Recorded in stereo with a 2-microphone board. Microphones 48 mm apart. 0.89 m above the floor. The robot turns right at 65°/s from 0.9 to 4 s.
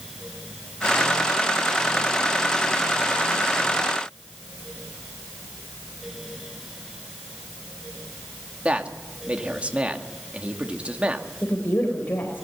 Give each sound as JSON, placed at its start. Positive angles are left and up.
{"t": 8.7, "sound": "a man speaking", "side_deg": -30, "distance_m": 2.0}
{"t": 11.4, "sound": "a woman speaking", "side_deg": 40, "distance_m": 4.0}